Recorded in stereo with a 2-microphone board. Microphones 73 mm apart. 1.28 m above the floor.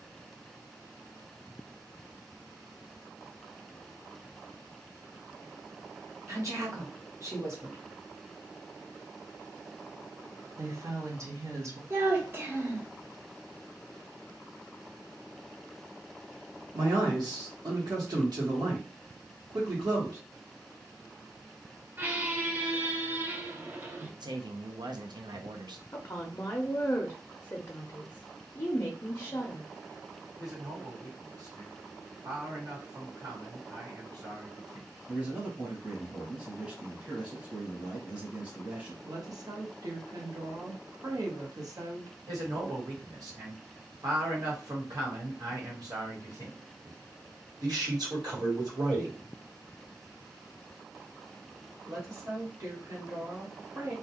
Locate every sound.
6.3 s a woman speaking: 45° right (ahead or behind), 1.0 m
10.6 s a woman speaking: 45° right (ahead or behind), 0.8 m
11.9 s a child speaking: 30° right (ahead or behind), 1.0 m
16.7 s a man speaking: 70° right (ahead or behind), 1.0 m
22.0 s a squeak: 30° right (ahead or behind), 0.5 m
24.2 s a man speaking: 80° right, 0.6 m
25.9 s a woman speaking: 35° left (ahead or behind), 0.5 m
30.4 s a man speaking: 60° right (ahead or behind), 1.5 m
35.1 s a man speaking: 15° right (ahead or behind), 0.9 m
39.0 s a woman speaking: 60° right (ahead or behind), 1.0 m
42.3 s a man speaking: 65° right (ahead or behind), 1.4 m
47.6 s a man speaking: 60° right (ahead or behind), 1.4 m
51.9 s a woman speaking: 55° right (ahead or behind), 1.4 m